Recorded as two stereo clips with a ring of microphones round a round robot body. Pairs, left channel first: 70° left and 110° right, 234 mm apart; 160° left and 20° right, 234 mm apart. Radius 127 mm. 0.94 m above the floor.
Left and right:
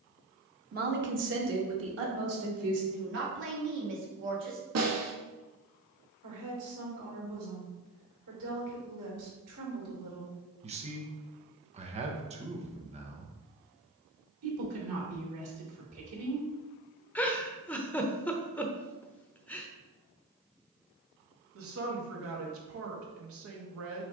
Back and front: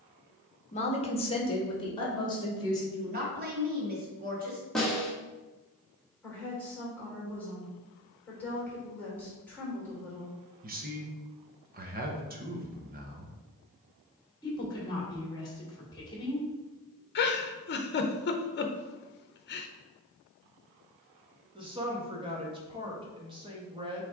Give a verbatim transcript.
Molly consented with the utmost enthusiasm. Do not blame me, Miss Gorgeous. Her head sunk on her bosom. Her delicate lips trembled a little. You see, I have two of them now. People could not be arrested for picketing. The sun forgot its part and saved red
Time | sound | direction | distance
0.7 | a woman speaking | 150° right | 1.0 m
2.9 | a woman speaking | 75° right | 2.0 m
4.8 | a snare drum | 115° right | 1.7 m
6.2 | a woman speaking | 120° right | 3 m
10.6 | a man speaking | 60° right | 1.0 m
14.4 | a woman speaking | 130° right | 2.5 m
17.1 | a giggle | 150° left | 0.7 m
21.6 | a woman speaking | 90° right | 1.6 m